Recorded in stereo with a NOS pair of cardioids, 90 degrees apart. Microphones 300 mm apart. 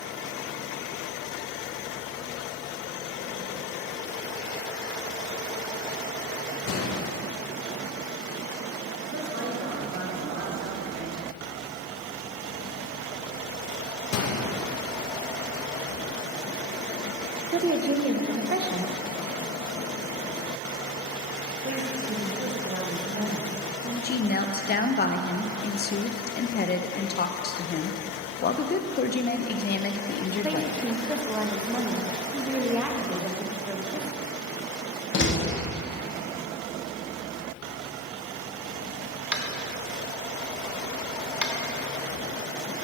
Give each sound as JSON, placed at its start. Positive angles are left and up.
{"t": 6.7, "sound": "a gunshot", "azimuth_deg": 50, "distance_m": 0.9}
{"t": 9.0, "sound": "a man speaking", "azimuth_deg": -35, "distance_m": 2.0}
{"t": 14.1, "sound": "a gunshot", "azimuth_deg": 55, "distance_m": 0.7}
{"t": 17.5, "sound": "a woman speaking", "azimuth_deg": -35, "distance_m": 0.7}
{"t": 21.6, "sound": "a woman speaking", "azimuth_deg": -25, "distance_m": 2.0}
{"t": 24.0, "sound": "a woman speaking", "azimuth_deg": 30, "distance_m": 0.5}
{"t": 30.4, "sound": "a woman speaking", "azimuth_deg": -5, "distance_m": 1.1}
{"t": 35.1, "sound": "a door slam", "azimuth_deg": 40, "distance_m": 1.1}
{"t": 39.3, "sound": "tapping", "azimuth_deg": -5, "distance_m": 0.8}